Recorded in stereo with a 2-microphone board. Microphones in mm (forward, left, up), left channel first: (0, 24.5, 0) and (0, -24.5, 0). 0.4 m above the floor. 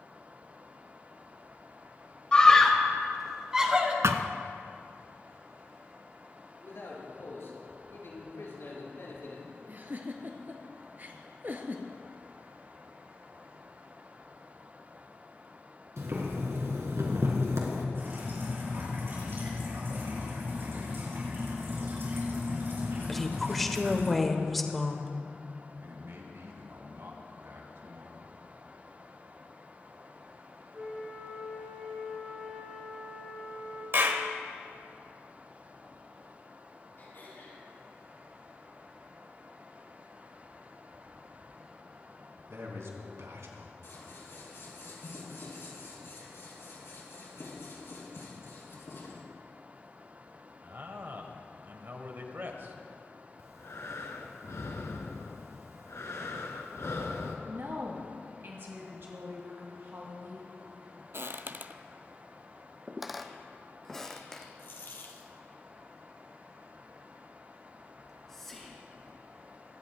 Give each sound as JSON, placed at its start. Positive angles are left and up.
{"t": 2.3, "sound": "a scream", "side_deg": 20, "distance_m": 2.0}
{"t": 4.0, "sound": "a thud", "side_deg": -75, "distance_m": 1.0}
{"t": 6.6, "sound": "a man speaking", "side_deg": 60, "distance_m": 6.5}
{"t": 9.7, "sound": "a giggle", "side_deg": -40, "distance_m": 1.6}
{"t": 16.0, "sound": "boiling", "side_deg": -80, "distance_m": 3.0}
{"t": 17.9, "sound": "dripping", "side_deg": -55, "distance_m": 7.0}
{"t": 23.1, "sound": "a woman speaking", "side_deg": 5, "distance_m": 1.5}
{"t": 25.8, "sound": "a man speaking", "side_deg": -65, "distance_m": 3.0}
{"t": 30.7, "sound": "a flute", "side_deg": -20, "distance_m": 3.5}
{"t": 33.9, "sound": "a clap", "side_deg": -50, "distance_m": 1.2}
{"t": 37.0, "sound": "throat clearing", "side_deg": 50, "distance_m": 7.0}
{"t": 42.5, "sound": "a man speaking", "side_deg": -75, "distance_m": 3.5}
{"t": 43.8, "sound": "scissors", "side_deg": 65, "distance_m": 3.5}
{"t": 50.6, "sound": "a man speaking", "side_deg": -45, "distance_m": 1.8}
{"t": 53.4, "sound": "breathing", "side_deg": 75, "distance_m": 2.0}
{"t": 57.5, "sound": "a woman speaking", "side_deg": -55, "distance_m": 1.9}
{"t": 61.1, "sound": "footsteps", "side_deg": -60, "distance_m": 0.7}
{"t": 64.6, "sound": "a dropped coin", "side_deg": 50, "distance_m": 2.5}
{"t": 68.0, "sound": "whispering", "side_deg": 5, "distance_m": 5.5}